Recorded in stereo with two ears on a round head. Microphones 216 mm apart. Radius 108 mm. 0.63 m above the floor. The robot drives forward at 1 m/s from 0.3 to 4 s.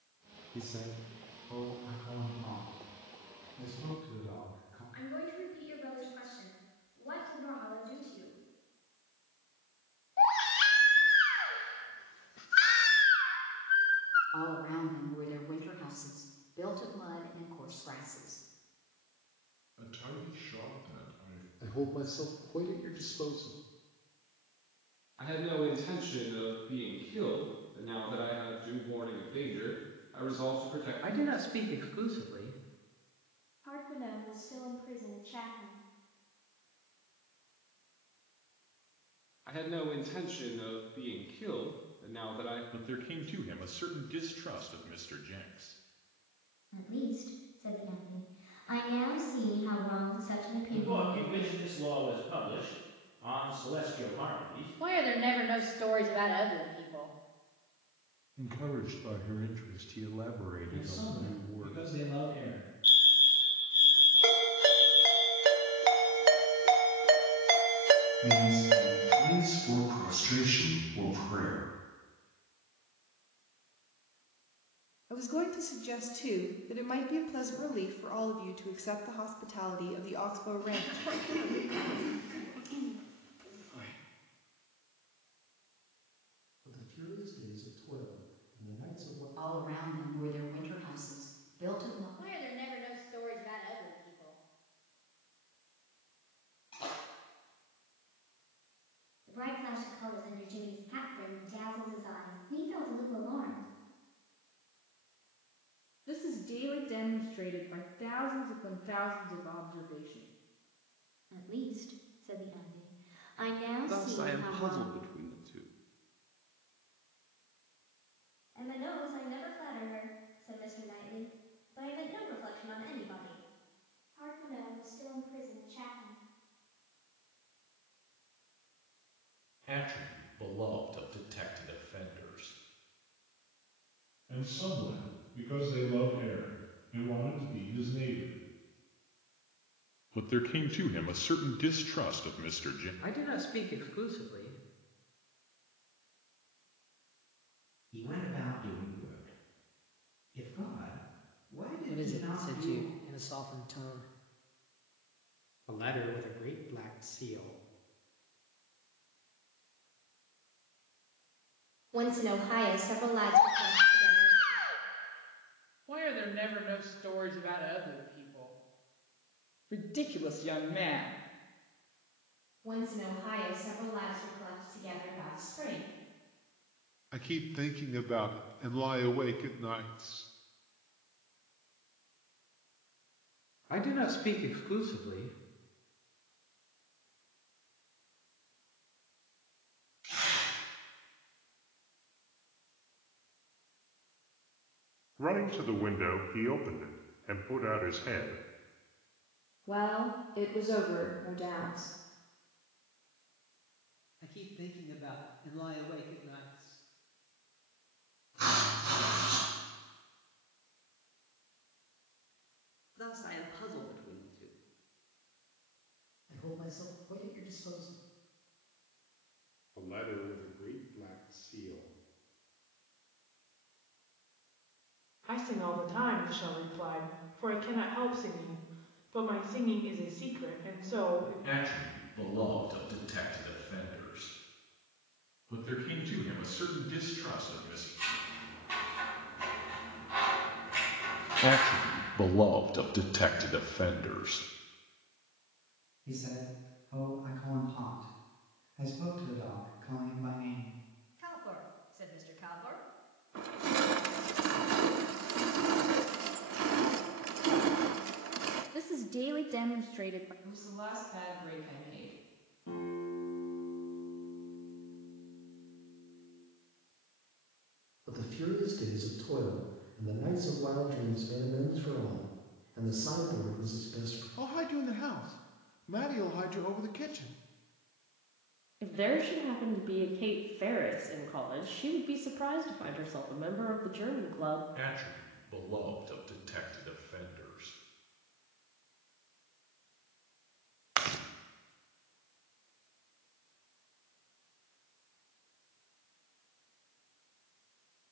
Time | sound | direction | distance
0.5 | a man speaking | 5° right (ahead or behind) | 1.0 m
4.9 | a woman speaking | 50° left (ahead or behind) | 4 m
10.2 | a baby crying | 50° left (ahead or behind) | 0.7 m
14.3 | a woman speaking | 15° left (ahead or behind) | 2.0 m
19.8 | a man speaking | 65° right (ahead or behind) | 3.5 m
21.6 | a man speaking | 25° left (ahead or behind) | 1.3 m
25.2 | a man speaking | 20° right (ahead or behind) | 5.5 m
31.0 | a man speaking | 55° right (ahead or behind) | 1.3 m
33.6 | a woman speaking | 10° left (ahead or behind) | 1.4 m
39.5 | a man speaking | 5° left (ahead or behind) | 1.1 m
42.7 | a man speaking | 30° right (ahead or behind) | 0.8 m
46.7 | a woman speaking | 70° left (ahead or behind) | 3 m
50.7 | a man speaking | 30° right (ahead or behind) | 5 m
54.8 | a woman speaking | 20° right (ahead or behind) | 1.5 m
58.4 | a man speaking | 15° right (ahead or behind) | 1.1 m
60.7 | a man speaking | 10° left (ahead or behind) | 5 m
62.8 | a fire alarm | 15° left (ahead or behind) | 1.7 m
64.2 | a ringtone | 45° right (ahead or behind) | 1.3 m
68.2 | a man speaking | 30° right (ahead or behind) | 5 m
75.1 | a woman speaking | 30° left (ahead or behind) | 0.9 m
80.6 | throat clearing | 15° right (ahead or behind) | 1.5 m
86.7 | a man speaking | 65° right (ahead or behind) | 4 m
89.4 | a woman speaking | 30° right (ahead or behind) | 3.5 m
92.2 | a woman speaking | 35° left (ahead or behind) | 1.6 m
96.7 | a splash | 25° left (ahead or behind) | 3.5 m
99.3 | a woman speaking | 45° right (ahead or behind) | 5 m
106.1 | a woman speaking | 35° left (ahead or behind) | 1.0 m
111.3 | a woman speaking | 60° right (ahead or behind) | 1.4 m
113.9 | a man speaking | 45° right (ahead or behind) | 0.8 m
118.5 | a woman speaking | 15° left (ahead or behind) | 4 m
124.2 | a woman speaking | 20° right (ahead or behind) | 5 m
129.7 | a man speaking | 35° right (ahead or behind) | 1.9 m
134.3 | a man speaking | 30° right (ahead or behind) | 4 m
140.2 | a man speaking | 35° left (ahead or behind) | 0.6 m
143.0 | a man speaking | 50° left (ahead or behind) | 1.2 m
147.9 | a man speaking | centre (ahead or behind) | 5 m
151.9 | a man speaking | 25° left (ahead or behind) | 0.7 m
155.7 | a man speaking | 50° left (ahead or behind) | 1.2 m
161.9 | a woman speaking | 40° right (ahead or behind) | 1.6 m
163.3 | a baby crying | 45° left (ahead or behind) | 0.5 m
165.9 | a woman speaking | 35° right (ahead or behind) | 1.3 m
169.7 | a woman speaking | 30° left (ahead or behind) | 0.8 m
172.6 | a woman speaking | 15° right (ahead or behind) | 3.5 m
177.1 | a man speaking | 5° right (ahead or behind) | 0.7 m
183.7 | a man speaking | 35° left (ahead or behind) | 1.1 m
190.0 | tearing paper | 55° right (ahead or behind) | 4.5 m
195.2 | a man speaking | 10° right (ahead or behind) | 0.9 m
199.7 | a woman speaking | 20° left (ahead or behind) | 1.0 m
204.2 | a man speaking | 45° left (ahead or behind) | 1.0 m
208.4 | writing | 50° right (ahead or behind) | 4 m
213.0 | a man speaking | 45° left (ahead or behind) | 1.4 m
216.3 | a man speaking | 65° left (ahead or behind) | 2 m
219.8 | a man speaking | 35° left (ahead or behind) | 1.6 m
225.3 | a woman speaking | 20° right (ahead or behind) | 1.9 m
231.4 | a man speaking | 65° left (ahead or behind) | 3.5 m
235.5 | a man speaking | 15° right (ahead or behind) | 4.5 m
238.0 | scissors | 10° right (ahead or behind) | 5.5 m
241.4 | a man speaking | 20° left (ahead or behind) | 0.7 m
246.1 | a man speaking | 35° right (ahead or behind) | 5 m
251.2 | a woman speaking | 75° right (ahead or behind) | 2 m
253.3 | crushing | 60° right (ahead or behind) | 0.5 m
258.7 | a woman speaking | 15° right (ahead or behind) | 0.6 m
260.4 | a woman speaking | 20° right (ahead or behind) | 4 m
262.7 | a guitar | 55° left (ahead or behind) | 3 m
268.1 | a man speaking | 55° right (ahead or behind) | 2 m
274.4 | a man speaking | 35° left (ahead or behind) | 0.8 m
278.8 | a woman speaking | 30° right (ahead or behind) | 1.0 m
284.8 | a man speaking | 50° right (ahead or behind) | 1.9 m
291.0 | chewing | 80° right | 0.6 m